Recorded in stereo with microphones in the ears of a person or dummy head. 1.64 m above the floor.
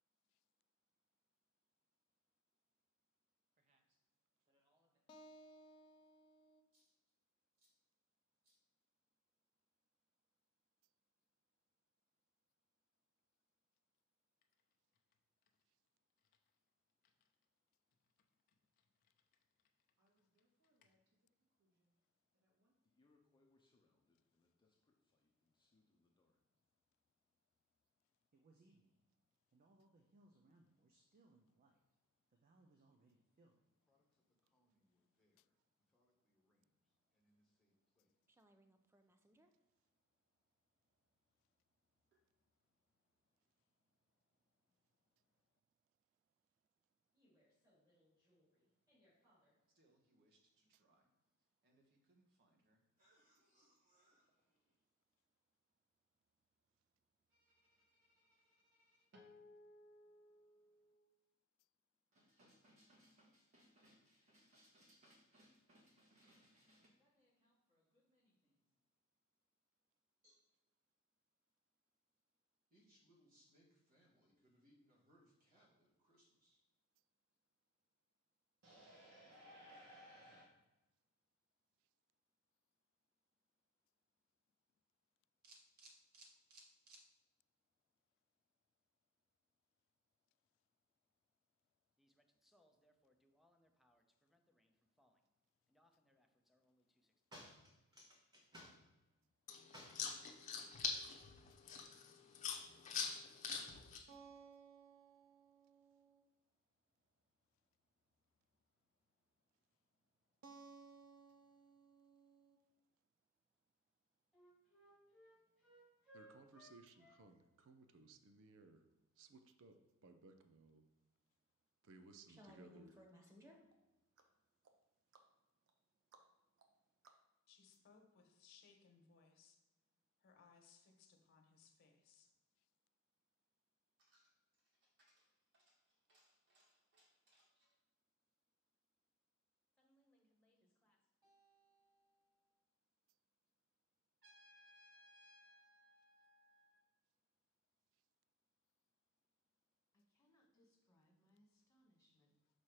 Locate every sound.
3.6 s a man speaking: 40° right (ahead or behind), 0.8 m; by 5.0 s 20° right (ahead or behind), 1.9 m
5.1 s a guitar: 30° left (ahead or behind), 0.6 m
6.7 s a dropped coin: 35° right (ahead or behind), 2.5 m
14.4 s typing on a keyboard: 55° left (ahead or behind), 0.7 m
20.0 s a woman speaking: 60° right (ahead or behind), 2 m
22.8 s a man speaking: 20° left (ahead or behind), 0.7 m
28.3 s a man speaking: 50° right (ahead or behind), 0.6 m
33.7 s a man speaking: centre (ahead or behind), 1.3 m
38.3 s a woman speaking: 15° right (ahead or behind), 0.5 m
42.1 s tapping: 65° right (ahead or behind), 2 m
47.1 s a woman speaking: 25° right (ahead or behind), 3 m
49.7 s a man speaking: 60° right (ahead or behind), 1.3 m
53.0 s a cough: 50° right (ahead or behind), 0.9 m
57.3 s a violin: 85° right, 3 m
59.1 s a guitar: 55° right (ahead or behind), 1.5 m
62.1 s dishes clattering: 45° right (ahead or behind), 1.2 m
67.0 s a man speaking: 40° right (ahead or behind), 2.5 m
70.2 s a cowbell: 45° right (ahead or behind), 3 m
72.7 s a man speaking: 50° right (ahead or behind), 2.0 m
78.6 s a shout: 70° right (ahead or behind), 1.6 m
85.4 s a camera shutter: 50° right (ahead or behind), 1.4 m
92.0 s a man speaking: centre (ahead or behind), 0.6 m
97.3 s a door slam: 30° right (ahead or behind), 1.1 m
99.5 s chewing: 35° left (ahead or behind), 0.8 m
104.1 s a guitar: 55° right (ahead or behind), 1.8 m
110.4 s a guitar: 80° right, 0.7 m
114.3 s a flute: 10° right (ahead or behind), 2.5 m
116.1 s a man speaking: 65° right (ahead or behind), 0.7 m
122.3 s a woman speaking: 15° right (ahead or behind), 1.3 m
123.7 s ticking: 75° right (ahead or behind), 0.7 m
127.5 s a woman speaking: 60° left (ahead or behind), 1.3 m
134.0 s a dropped coin: 60° right (ahead or behind), 2.0 m
139.7 s a woman speaking: 5° left (ahead or behind), 1.4 m
141.2 s a guitar: 25° right (ahead or behind), 3.5 m
144.2 s a trumpet: 60° right (ahead or behind), 3 m
149.9 s a woman speaking: 15° left (ahead or behind), 1.4 m